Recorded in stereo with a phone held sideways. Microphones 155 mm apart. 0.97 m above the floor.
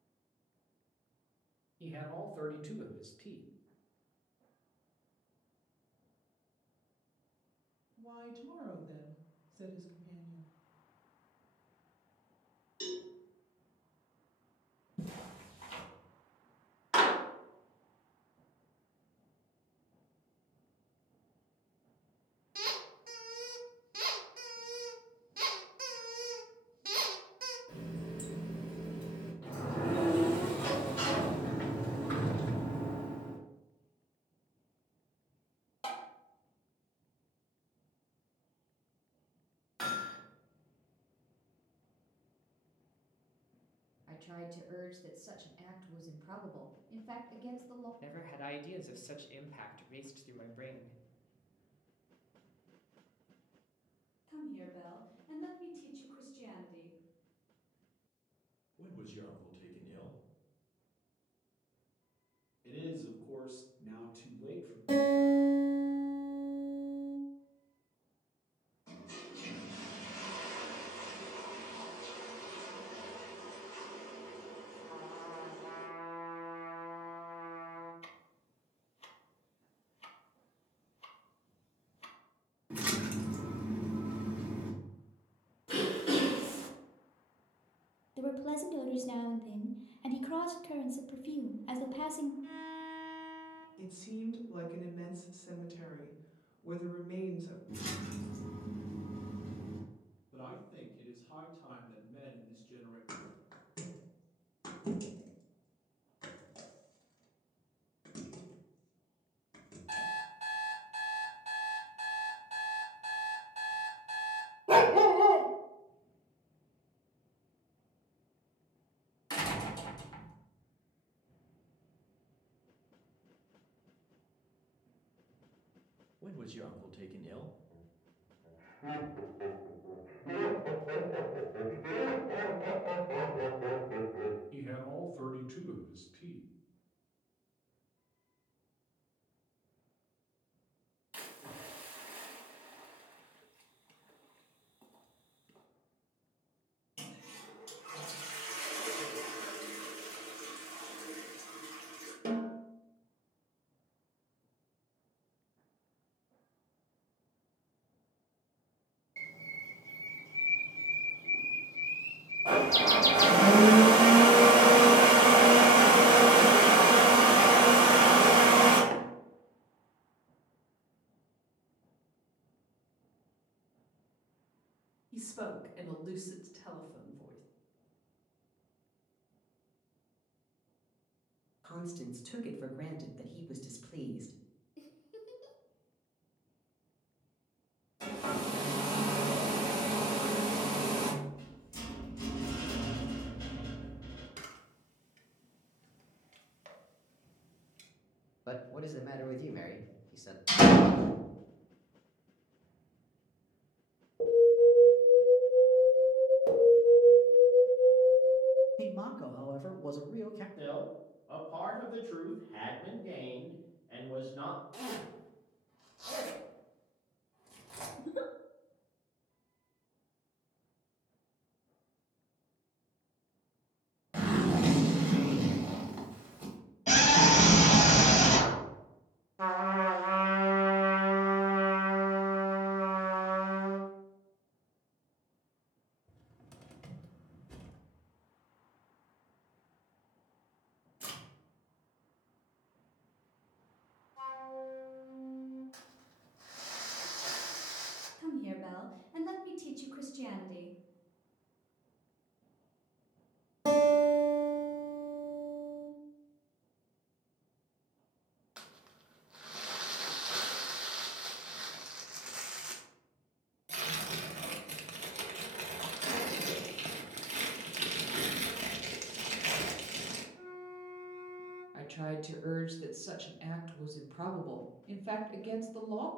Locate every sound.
1.8 s a man speaking: 10° right (ahead or behind), 1.7 m; by 3.5 s 15° left (ahead or behind), 0.7 m
8.0 s a woman speaking: 25° right (ahead or behind), 1.1 m
12.8 s a cowbell: 60° left (ahead or behind), 1.3 m
15.0 s footsteps: 40° left (ahead or behind), 1.9 m
16.9 s a clap: 5° right (ahead or behind), 1.8 m
22.6 s a squeak: 70° right (ahead or behind), 0.6 m
27.7 s a running tap: 25° left (ahead or behind), 1.7 m
29.4 s a sliding door: 15° left (ahead or behind), 1.1 m
35.8 s tapping: 35° left (ahead or behind), 0.7 m
39.8 s hammering: centre (ahead or behind), 1.5 m
44.1 s a woman speaking: 25° right (ahead or behind), 0.6 m
48.0 s a man speaking: 55° left (ahead or behind), 0.5 m
54.3 s a woman speaking: 40° left (ahead or behind), 1.1 m
58.8 s a man speaking: 50° left (ahead or behind), 0.8 m
62.6 s a man speaking: 15° left (ahead or behind), 2.5 m
64.9 s a guitar: 35° left (ahead or behind), 1.5 m
68.9 s a toilet flushing: 20° left (ahead or behind), 1.3 m
74.9 s a trumpet: 5° left (ahead or behind), 1.5 m
78.0 s ticking: 40° left (ahead or behind), 0.7 m
82.7 s a splash: 10° right (ahead or behind), 0.8 m
85.7 s throat clearing: 35° left (ahead or behind), 1.0 m
88.2 s a woman speaking: 40° left (ahead or behind), 0.5 m
92.4 s a violin: 10° right (ahead or behind), 0.7 m
93.8 s a woman speaking: 30° left (ahead or behind), 1.5 m
97.7 s a splash: 45° left (ahead or behind), 2 m
100.3 s a man speaking: 55° left (ahead or behind), 1.7 m
103.1 s a thud: 25° left (ahead or behind), 1.2 m
109.9 s an alarm clock: 45° right (ahead or behind), 0.9 m
114.7 s a dog barking: 35° right (ahead or behind), 0.6 m
119.3 s a door slam: 25° left (ahead or behind), 0.9 m
126.2 s a man speaking: 5° right (ahead or behind), 0.7 m
127.7 s laughter: 5° right (ahead or behind), 1.5 m
134.5 s a man speaking: 5° left (ahead or behind), 2 m
141.1 s a splash: 10° right (ahead or behind), 0.9 m
147.0 s a toilet flushing: 40° left (ahead or behind), 1.4 m
152.2 s a snare drum: 80° right, 1.0 m
159.2 s a bird: 20° left (ahead or behind), 0.6 m
162.4 s a blender: 30° right (ahead or behind), 0.9 m
168.9 s tapping: 55° right (ahead or behind), 0.5 m
175.1 s a woman speaking: 5° right (ahead or behind), 1.8 m
181.6 s a woman speaking: centre (ahead or behind), 1.1 m
184.8 s a giggle: 50° left (ahead or behind), 0.6 m
188.0 s a hair dryer: 25° left (ahead or behind), 1.4 m
191.2 s a rattle: 25° left (ahead or behind), 2 m
194.4 s a camera shutter: 55° right (ahead or behind), 0.6 m
198.5 s a man speaking: 20° left (ahead or behind), 0.6 m
200.5 s a door slam: 30° left (ahead or behind), 2.0 m
204.2 s an alarm: centre (ahead or behind), 1.4 m
208.8 s a man speaking: 20° left (ahead or behind), 0.5 m
210.6 s a man speaking: 10° left (ahead or behind), 1.7 m
214.7 s a zipper: 5° right (ahead or behind), 1.3 m
218.0 s a giggle: 55° left (ahead or behind), 0.5 m
224.1 s a zipper: 10° right (ahead or behind), 1.3 m
226.9 s a scream: 50° left (ahead or behind), 0.8 m
229.4 s a trumpet: 15° right (ahead or behind), 0.7 m
236.1 s a cupboard door: 5° left (ahead or behind), 0.8 m
241.0 s a crack: 10° right (ahead or behind), 1.1 m
244.2 s a flute: 30° left (ahead or behind), 1.7 m
245.7 s crumpling: 15° left (ahead or behind), 1.6 m
248.2 s a woman speaking: 25° right (ahead or behind), 0.8 m
253.7 s a guitar: 25° right (ahead or behind), 0.8 m
258.6 s crumpling: 5° right (ahead or behind), 0.5 m
263.7 s tearing paper: 50° right (ahead or behind), 0.6 m
270.4 s a flute: 20° right (ahead or behind), 1.5 m
271.7 s a woman speaking: 40° right (ahead or behind), 0.8 m